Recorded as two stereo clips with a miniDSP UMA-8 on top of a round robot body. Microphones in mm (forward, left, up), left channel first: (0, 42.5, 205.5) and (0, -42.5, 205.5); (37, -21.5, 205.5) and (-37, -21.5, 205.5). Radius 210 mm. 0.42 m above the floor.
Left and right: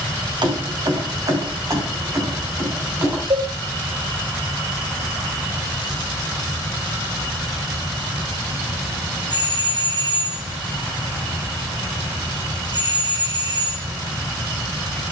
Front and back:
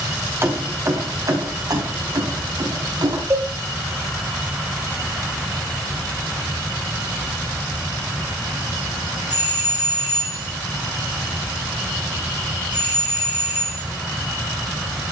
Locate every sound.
0.4 s keys jangling: 125° right, 3 m; by 3.2 s 155° right, 5 m
3.3 s a cowbell: 120° right, 3.5 m
9.3 s a doorbell: 115° right, 6.5 m